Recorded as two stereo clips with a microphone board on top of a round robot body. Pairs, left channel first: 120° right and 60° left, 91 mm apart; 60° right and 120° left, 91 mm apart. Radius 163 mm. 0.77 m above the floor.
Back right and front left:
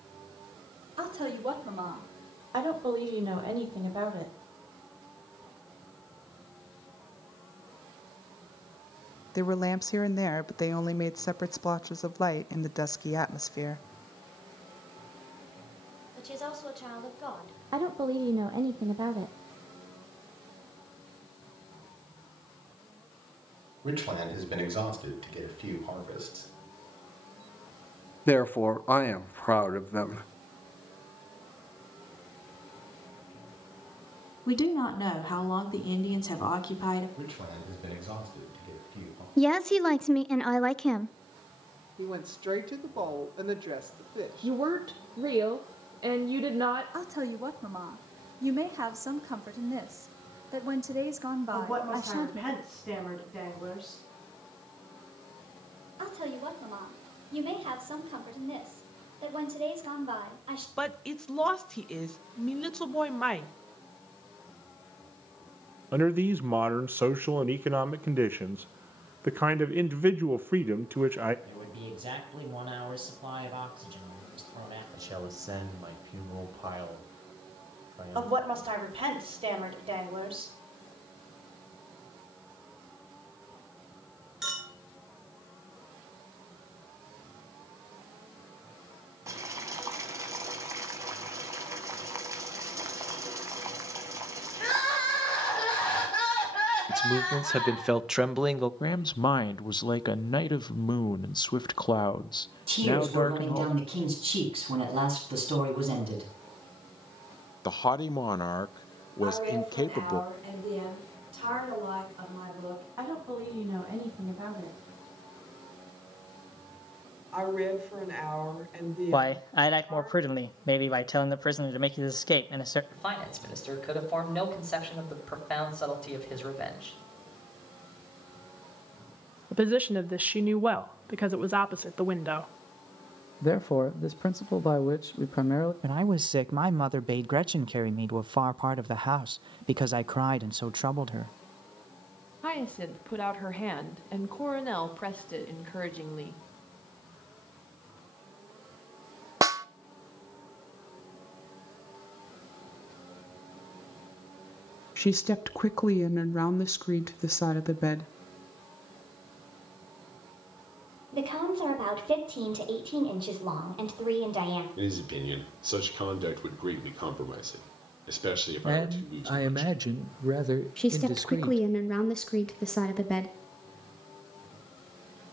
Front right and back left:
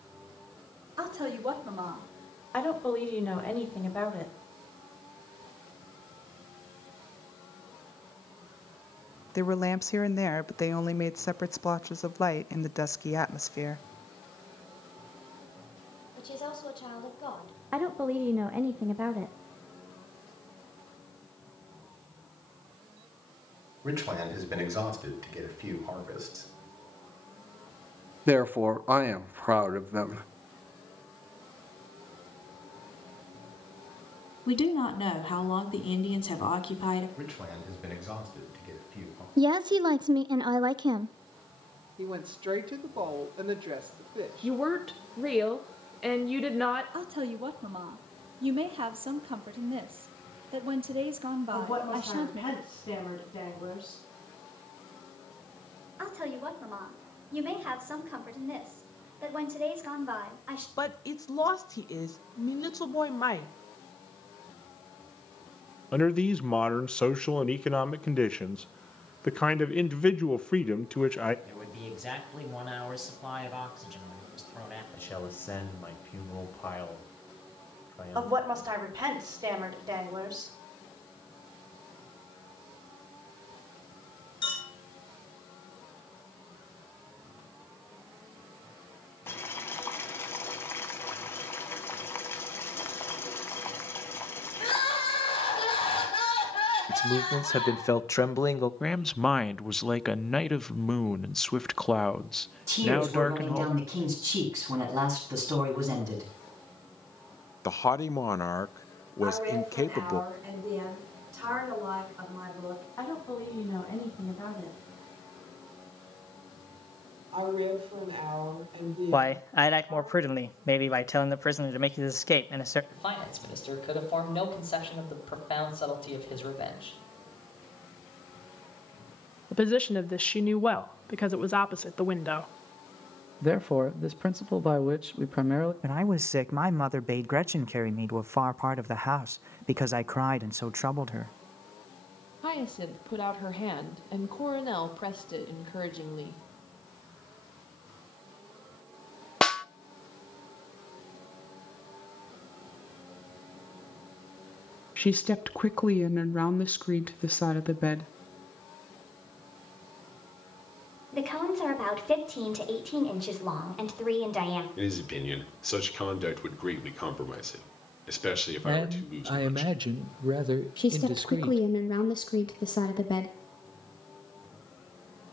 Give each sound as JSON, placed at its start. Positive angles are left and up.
{"t": 1.0, "sound": "a woman speaking", "azimuth_deg": 70, "distance_m": 4.5}
{"t": 2.5, "sound": "a woman speaking", "azimuth_deg": 15, "distance_m": 3.5}
{"t": 9.3, "sound": "a woman speaking", "azimuth_deg": -100, "distance_m": 0.7}
{"t": 16.2, "sound": "a woman speaking", "azimuth_deg": -30, "distance_m": 5.0}
{"t": 17.7, "sound": "a woman speaking", "azimuth_deg": 55, "distance_m": 1.3}
{"t": 23.8, "sound": "a man speaking", "azimuth_deg": 60, "distance_m": 6.5}
{"t": 28.3, "sound": "a man speaking", "azimuth_deg": 180, "distance_m": 1.0}
{"t": 34.5, "sound": "a woman speaking", "azimuth_deg": -70, "distance_m": 2.5}
{"t": 37.2, "sound": "a man speaking", "azimuth_deg": 40, "distance_m": 5.0}
{"t": 39.4, "sound": "a woman speaking", "azimuth_deg": 155, "distance_m": 0.8}
{"t": 42.0, "sound": "a woman speaking", "azimuth_deg": 90, "distance_m": 2.0}
{"t": 44.4, "sound": "a woman speaking", "azimuth_deg": 30, "distance_m": 1.7}
{"t": 46.9, "sound": "a woman speaking", "azimuth_deg": 115, "distance_m": 2.0}
{"t": 51.5, "sound": "a woman speaking", "azimuth_deg": -20, "distance_m": 7.5}
{"t": 56.0, "sound": "a woman speaking", "azimuth_deg": 50, "distance_m": 4.0}
{"t": 60.8, "sound": "a woman speaking", "azimuth_deg": -40, "distance_m": 1.3}
{"t": 65.9, "sound": "a man speaking", "azimuth_deg": 10, "distance_m": 0.9}
{"t": 71.5, "sound": "a man speaking", "azimuth_deg": 35, "distance_m": 5.0}
{"t": 74.9, "sound": "a man speaking", "azimuth_deg": 10, "distance_m": 3.5}
{"t": 78.2, "sound": "a woman speaking", "azimuth_deg": 70, "distance_m": 5.0}
{"t": 84.4, "sound": "a clink", "azimuth_deg": -25, "distance_m": 7.5}
{"t": 89.3, "sound": "boiling", "azimuth_deg": 5, "distance_m": 2.0}
{"t": 94.6, "sound": "crying", "azimuth_deg": -40, "distance_m": 6.0}
{"t": 96.9, "sound": "a man speaking", "azimuth_deg": -20, "distance_m": 1.1}
{"t": 98.8, "sound": "a man speaking", "azimuth_deg": -145, "distance_m": 0.7}
{"t": 102.7, "sound": "a man speaking", "azimuth_deg": 60, "distance_m": 6.5}
{"t": 107.7, "sound": "a man speaking", "azimuth_deg": -105, "distance_m": 0.6}
{"t": 109.2, "sound": "a woman speaking", "azimuth_deg": 55, "distance_m": 9.0}
{"t": 113.0, "sound": "a woman speaking", "azimuth_deg": 0, "distance_m": 9.0}
{"t": 117.3, "sound": "a woman speaking", "azimuth_deg": 140, "distance_m": 3.0}
{"t": 119.1, "sound": "a man speaking", "azimuth_deg": -105, "distance_m": 0.8}
{"t": 122.9, "sound": "a man speaking", "azimuth_deg": -40, "distance_m": 4.5}
{"t": 129.5, "sound": "a woman speaking", "azimuth_deg": 5, "distance_m": 0.9}
{"t": 133.4, "sound": "a man speaking", "azimuth_deg": -165, "distance_m": 0.6}
{"t": 135.8, "sound": "a man speaking", "azimuth_deg": 60, "distance_m": 0.5}
{"t": 142.4, "sound": "a woman speaking", "azimuth_deg": -45, "distance_m": 1.6}
{"t": 149.4, "sound": "a snare drum", "azimuth_deg": 20, "distance_m": 0.7}
{"t": 155.0, "sound": "a woman speaking", "azimuth_deg": -110, "distance_m": 1.0}
{"t": 161.1, "sound": "a woman speaking", "azimuth_deg": 30, "distance_m": 4.0}
{"t": 164.8, "sound": "a man speaking", "azimuth_deg": 25, "distance_m": 2.5}
{"t": 168.6, "sound": "a man speaking", "azimuth_deg": 95, "distance_m": 1.1}
{"t": 170.8, "sound": "a woman speaking", "azimuth_deg": -40, "distance_m": 1.6}